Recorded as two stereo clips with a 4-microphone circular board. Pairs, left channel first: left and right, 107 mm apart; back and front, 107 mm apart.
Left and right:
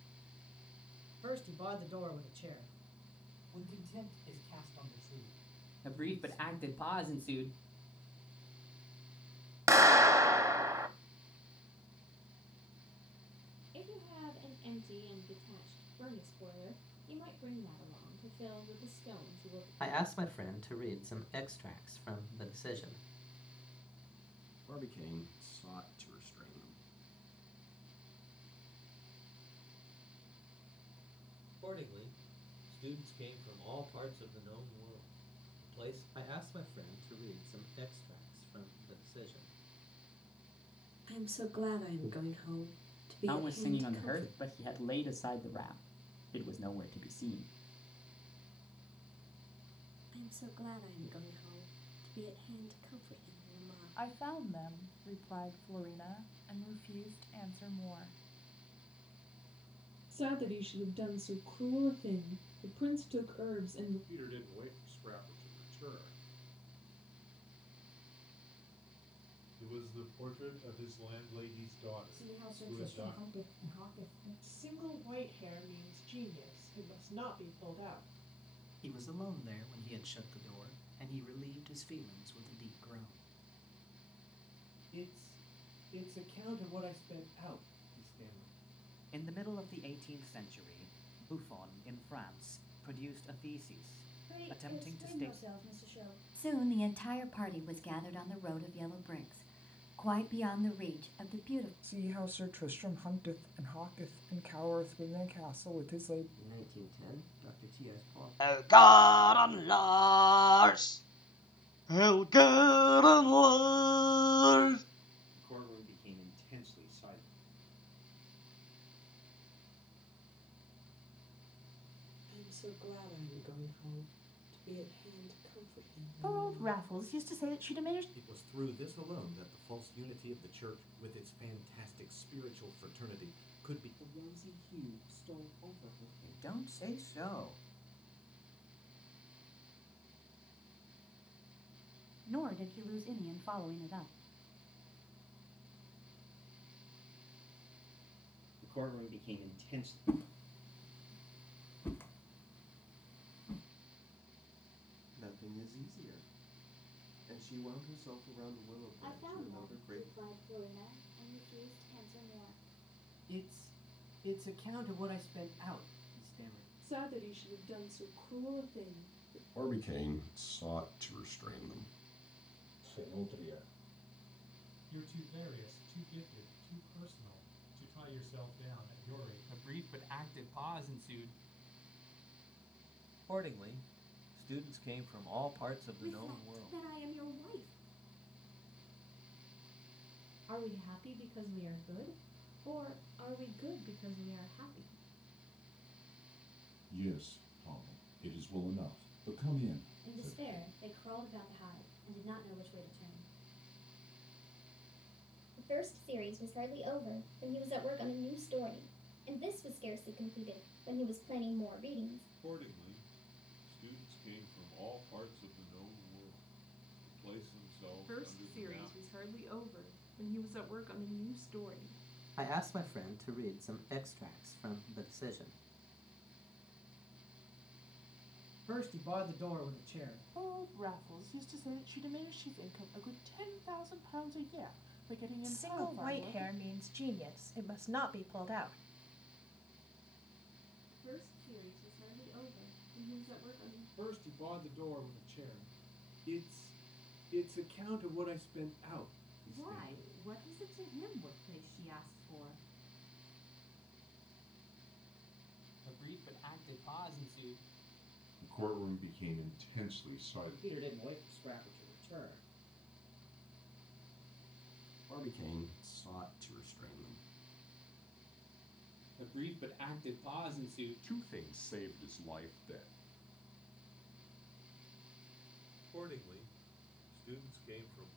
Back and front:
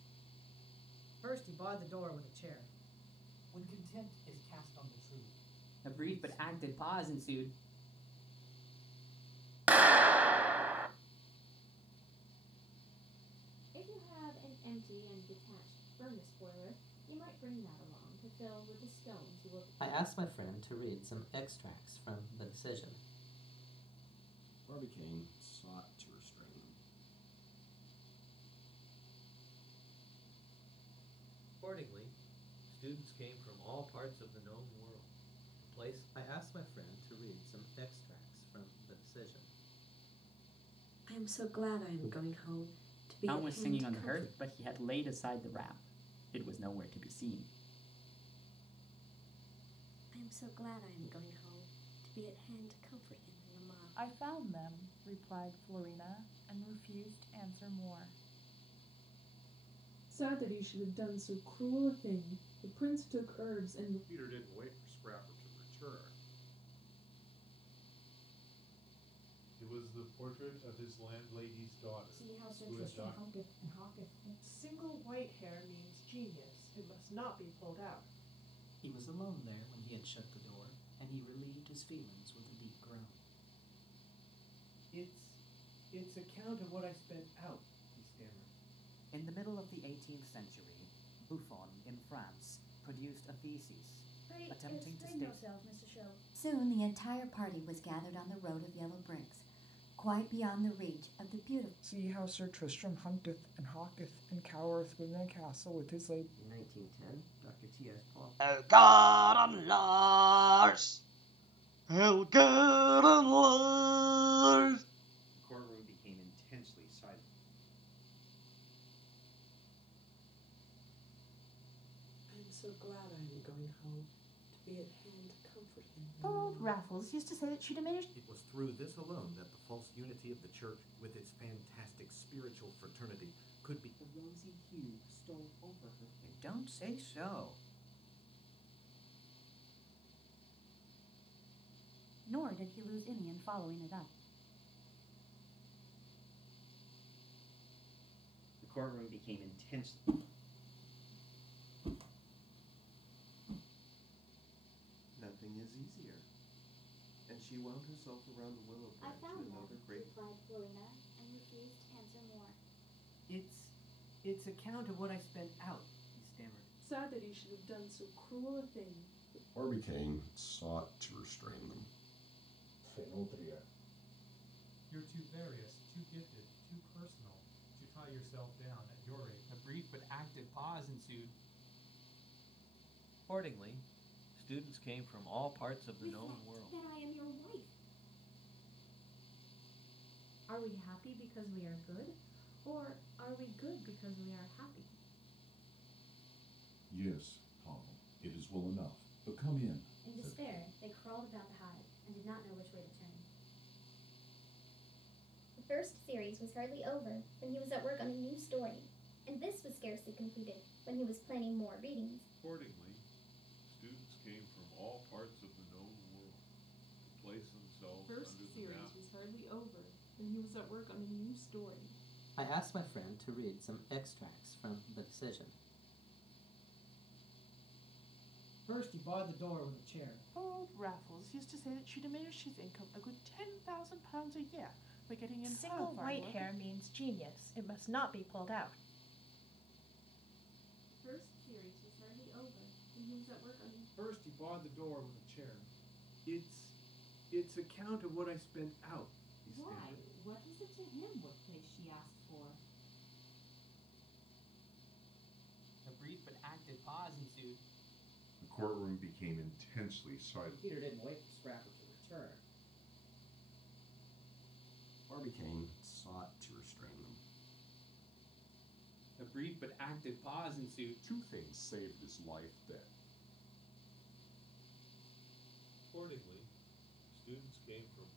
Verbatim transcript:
First, he barred the door with a chair. When contempt is cast on the truth. A brief but active pause ensued. If you have an empty and detached furnace boiler, you might bring that along to fill with the stones you will... I asked my friend to read some extracts from the decision. Barbicane sought to restrain them. Accordingly, students came from all parts of the known world. The place I asked my friend to read some extracts from the decision. I am so glad I am going home. John was singing on the hearth, but he had laid aside the wrap. It was nowhere to be seen. I am so glad I am going home, to be at hand to comfort him and Mamma. I found them, replied Florina, and refused to answer more. Sad that he should have done so cruel a thing. The prince took herbs and... Peter didn't wait for Scrapper to return. It was the portrait of his landlady's daughter. See how such a single white hair means genius. It must not be pulled out. He was alone there when he had shut the door, and he relieved his feelings with a deep groan. It's... it's account of what I spent out, he stammered. In the middle of the eighteenth century, Buffon, in France, produced a thesis, Pray, attempting to state... yourself, Mister Shaw. Soon the entire party was gathered on the road of yellow bricks, quite beyond the reach of the beautiful... See how Sir Tristram hunteth and hawketh and cowereth within a castle with his lady... In nineteen ten, Doctor T S Paul... Oh, God and Lars! Oh, God and Lars! The courtroom became intensely silent. I am so glad I am going home, to be at hand to comfort him. Poor old Raffles used to say that she diminished... It was through this alone that the false unity of the church, with its fantastic spiritual fraternity, could be... The rosy hue stole over her. You don't say so. Nor did he lose any in following it up. The courtroom became intense. Nothing is easier. And she wound herself around the willow branch in another great... I found that, replied Florina, and refused to answer more. It's... it's account of what I spent out, he stammered. Sad that he should have done so cruel a thing. Barbicane sought to restrain them. Fenutria. You're too various, too gifted, too personal to tie yourself down at your age. A brief but active pause ensued. Accordingly, students came from all parts of the we known world. That I am your wife. Are we happy because we are good? Or are we good because we are happy? Yes, Tom, it is well enough. But come in. In despair, they crawled about the hive and did not know which way to turn. The first series was hardly over when he was at work on a new story, and this was scarcely completed when he was planning more readings. Accordingly, students came from all parts of the known world to place themselves under the first series was hardly over when he was at work on a new story. I asked my friend to read some extracts from the decision. First, he barred the door with a chair. Old Raffles used to say that she diminished his income a good ten thousand pounds a year by getting in single white work. Hair means genius. It must not be pulled out. The first series was hardly over when he was at work on... First, he barred the door with a chair. It's... it's account of what I spent out. Why? What was it to him what place she asked for? A brief but active pause ensued. The courtroom became intensely silent. Peter didn't wait for Scrapper to return. Barbicane sought to restrain them. A brief but active pause ensued. Two things saved his life then. Accordingly, students came from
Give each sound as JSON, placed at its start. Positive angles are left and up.
{"t": 1.2, "sound": "a man speaking", "azimuth_deg": -60, "distance_m": 2.5}
{"t": 3.5, "sound": "a man speaking", "azimuth_deg": -90, "distance_m": 7.0}
{"t": 5.8, "sound": "a man speaking", "azimuth_deg": 150, "distance_m": 1.4}
{"t": 9.7, "sound": "a clap", "azimuth_deg": -60, "distance_m": 0.8}
{"t": 13.7, "sound": "a woman speaking", "azimuth_deg": -60, "distance_m": 4.5}
{"t": 19.8, "sound": "a man speaking", "azimuth_deg": 170, "distance_m": 1.8}
{"t": 24.7, "sound": "a man speaking", "azimuth_deg": 170, "distance_m": 2.0}
{"t": 31.6, "sound": "a man speaking", "azimuth_deg": -75, "distance_m": 3.5}
{"t": 36.1, "sound": "a man speaking", "azimuth_deg": -125, "distance_m": 2.5}
{"t": 41.1, "sound": "a woman speaking", "azimuth_deg": -80, "distance_m": 3.0}
{"t": 43.3, "sound": "a man speaking", "azimuth_deg": 90, "distance_m": 1.0}
{"t": 50.1, "sound": "a woman speaking", "azimuth_deg": -80, "distance_m": 1.7}
{"t": 54.0, "sound": "a woman speaking", "azimuth_deg": 50, "distance_m": 1.0}
{"t": 60.1, "sound": "a woman speaking", "azimuth_deg": -60, "distance_m": 5.0}
{"t": 64.1, "sound": "a man speaking", "azimuth_deg": -80, "distance_m": 3.0}
{"t": 69.6, "sound": "a man speaking", "azimuth_deg": -75, "distance_m": 6.5}
{"t": 72.1, "sound": "a woman speaking", "azimuth_deg": -50, "distance_m": 1.7}
{"t": 74.4, "sound": "a woman speaking", "azimuth_deg": -70, "distance_m": 5.0}
{"t": 78.8, "sound": "a man speaking", "azimuth_deg": 180, "distance_m": 2.0}
{"t": 84.9, "sound": "a man speaking", "azimuth_deg": -75, "distance_m": 5.0}
{"t": 89.1, "sound": "a man speaking", "azimuth_deg": 165, "distance_m": 1.2}
{"t": 94.3, "sound": "a woman speaking", "azimuth_deg": -105, "distance_m": 4.5}
{"t": 96.3, "sound": "a woman speaking", "azimuth_deg": 155, "distance_m": 1.5}
{"t": 101.8, "sound": "a woman speaking", "azimuth_deg": -65, "distance_m": 1.0}
{"t": 106.4, "sound": "a man speaking", "azimuth_deg": -50, "distance_m": 2.5}
{"t": 108.4, "sound": "singing", "azimuth_deg": 45, "distance_m": 0.5}
{"t": 115.3, "sound": "a man speaking", "azimuth_deg": -85, "distance_m": 4.5}
{"t": 122.3, "sound": "a woman speaking", "azimuth_deg": -105, "distance_m": 4.5}
{"t": 126.2, "sound": "a woman speaking", "azimuth_deg": -140, "distance_m": 1.8}
{"t": 128.2, "sound": "a man speaking", "azimuth_deg": -65, "distance_m": 1.9}
{"t": 134.0, "sound": "a woman speaking", "azimuth_deg": -100, "distance_m": 4.5}
{"t": 136.2, "sound": "a man speaking", "azimuth_deg": 95, "distance_m": 1.2}
{"t": 142.3, "sound": "a woman speaking", "azimuth_deg": -35, "distance_m": 0.9}
{"t": 148.6, "sound": "a man speaking", "azimuth_deg": -95, "distance_m": 5.0}
{"t": 150.1, "sound": "a whoosh", "azimuth_deg": 20, "distance_m": 0.7}
{"t": 155.2, "sound": "a man speaking", "azimuth_deg": -90, "distance_m": 1.5}
{"t": 159.0, "sound": "a woman speaking", "azimuth_deg": -85, "distance_m": 7.0}
{"t": 163.3, "sound": "a man speaking", "azimuth_deg": -110, "distance_m": 2.0}
{"t": 166.8, "sound": "a woman speaking", "azimuth_deg": -85, "distance_m": 6.5}
{"t": 169.6, "sound": "a man speaking", "azimuth_deg": 150, "distance_m": 1.8}
{"t": 172.8, "sound": "a man speaking", "azimuth_deg": -60, "distance_m": 5.5}
{"t": 174.9, "sound": "a man speaking", "azimuth_deg": -70, "distance_m": 6.5}
{"t": 179.5, "sound": "a man speaking", "azimuth_deg": -30, "distance_m": 1.6}
{"t": 183.3, "sound": "a man speaking", "azimuth_deg": -110, "distance_m": 1.0}
{"t": 186.0, "sound": "a woman speaking", "azimuth_deg": -150, "distance_m": 3.0}
{"t": 190.5, "sound": "a woman speaking", "azimuth_deg": -110, "distance_m": 3.0}
{"t": 196.9, "sound": "a man speaking", "azimuth_deg": -70, "distance_m": 4.5}
{"t": 200.0, "sound": "a woman speaking", "azimuth_deg": -70, "distance_m": 5.5}
{"t": 205.6, "sound": "a woman speaking", "azimuth_deg": -80, "distance_m": 6.0}
{"t": 212.4, "sound": "a man speaking", "azimuth_deg": -100, "distance_m": 3.5}
{"t": 217.9, "sound": "a woman speaking", "azimuth_deg": -165, "distance_m": 2.0}
{"t": 222.4, "sound": "a man speaking", "azimuth_deg": -145, "distance_m": 1.8}
{"t": 228.7, "sound": "a man speaking", "azimuth_deg": -150, "distance_m": 2.0}
{"t": 230.3, "sound": "a woman speaking", "azimuth_deg": -95, "distance_m": 1.2}
{"t": 235.4, "sound": "a woman speaking", "azimuth_deg": -115, "distance_m": 1.2}
{"t": 240.9, "sound": "a woman speaking", "azimuth_deg": -55, "distance_m": 2.5}
{"t": 244.0, "sound": "a man speaking", "azimuth_deg": -90, "distance_m": 6.0}
{"t": 246.3, "sound": "a man speaking", "azimuth_deg": -95, "distance_m": 2.5}
{"t": 249.5, "sound": "a woman speaking", "azimuth_deg": -150, "distance_m": 2.5}
{"t": 255.8, "sound": "a man speaking", "azimuth_deg": 75, "distance_m": 1.4}
{"t": 258.4, "sound": "a man speaking", "azimuth_deg": -65, "distance_m": 4.0}
{"t": 260.6, "sound": "a man speaking", "azimuth_deg": -60, "distance_m": 5.0}
{"t": 265.1, "sound": "a man speaking", "azimuth_deg": 135, "distance_m": 1.9}
{"t": 269.2, "sound": "a man speaking", "azimuth_deg": -95, "distance_m": 4.0}
{"t": 271.0, "sound": "a man speaking", "azimuth_deg": 165, "distance_m": 1.2}
{"t": 275.9, "sound": "a man speaking", "azimuth_deg": -160, "distance_m": 3.0}